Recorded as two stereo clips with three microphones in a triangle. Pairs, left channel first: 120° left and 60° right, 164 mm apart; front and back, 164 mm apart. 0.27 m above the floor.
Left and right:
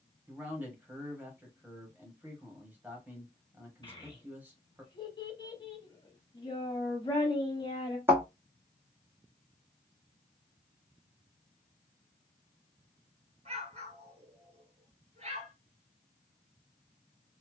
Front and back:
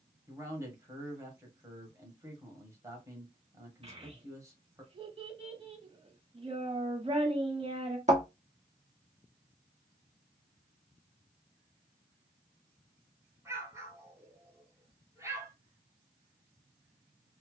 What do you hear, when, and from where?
0.3 s a man speaking: 125° right, 1.4 m
3.8 s a child speaking: 160° left, 1.2 m
8.1 s a thud: 135° right, 1.6 m
13.4 s an explosion: 105° right, 0.9 m